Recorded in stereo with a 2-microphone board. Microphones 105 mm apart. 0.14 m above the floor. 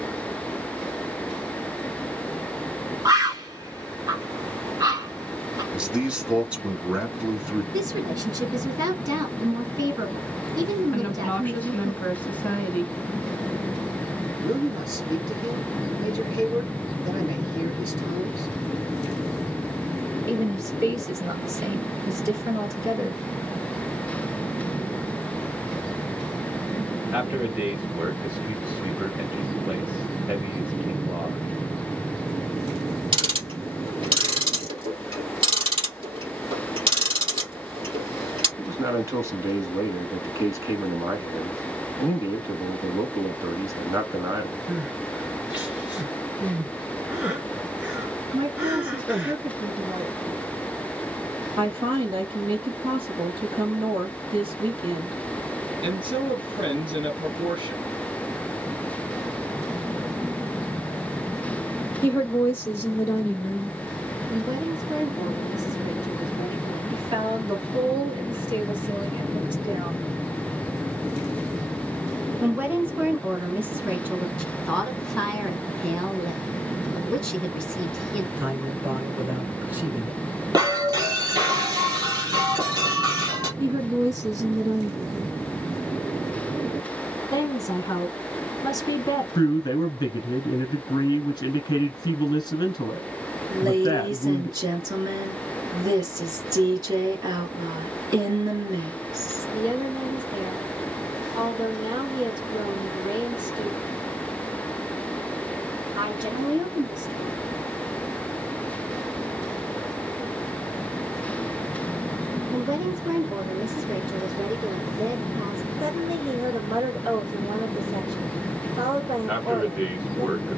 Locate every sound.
3.0 s a bird: 35° right (ahead or behind), 1.3 m
5.7 s a man speaking: 10° right (ahead or behind), 1.2 m
7.7 s a woman speaking: 35° right (ahead or behind), 1.6 m
10.9 s a woman speaking: 15° left (ahead or behind), 1.2 m
14.4 s a man speaking: 40° right (ahead or behind), 2.5 m
20.3 s a woman speaking: 30° right (ahead or behind), 2 m
27.1 s a man speaking: 15° right (ahead or behind), 1.4 m
33.1 s ticking: 55° right (ahead or behind), 2 m
38.6 s a man speaking: 30° right (ahead or behind), 1.3 m
44.7 s crying: 15° right (ahead or behind), 2.5 m
48.3 s a woman speaking: 50° right (ahead or behind), 2.5 m
51.6 s a woman speaking: 60° right (ahead or behind), 2 m
55.8 s a man speaking: 50° right (ahead or behind), 3 m
62.0 s a woman speaking: 25° left (ahead or behind), 1.1 m
64.3 s a woman speaking: 40° right (ahead or behind), 2.0 m
66.9 s a woman speaking: 45° right (ahead or behind), 2.5 m
72.4 s a woman speaking: 20° right (ahead or behind), 1.2 m
74.4 s a woman speaking: 10° left (ahead or behind), 1.5 m
78.4 s a man speaking: 20° right (ahead or behind), 1.4 m
80.5 s breaking glass: 40° right (ahead or behind), 1.5 m
83.6 s a woman speaking: 35° right (ahead or behind), 1.7 m
87.3 s a woman speaking: 35° left (ahead or behind), 1.5 m
89.3 s a man speaking: 45° left (ahead or behind), 1.3 m
93.5 s a woman speaking: 40° right (ahead or behind), 1.8 m
99.5 s a woman speaking: 45° right (ahead or behind), 2 m
106.0 s a woman speaking: 45° right (ahead or behind), 2 m
112.5 s a woman speaking: 40° right (ahead or behind), 2.5 m
115.8 s a woman speaking: 50° right (ahead or behind), 1.9 m
119.3 s a man speaking: 15° right (ahead or behind), 1.7 m